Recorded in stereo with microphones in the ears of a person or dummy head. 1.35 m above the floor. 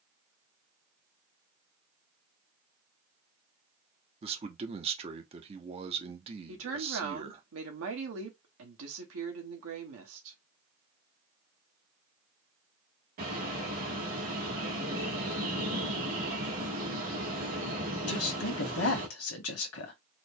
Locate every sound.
4.2 s a man speaking: 30° right (ahead or behind), 0.6 m
6.5 s a woman speaking: 80° right, 1.2 m
13.2 s a bird: 40° right (ahead or behind), 1.1 m
18.1 s a man speaking: 75° left (ahead or behind), 1.3 m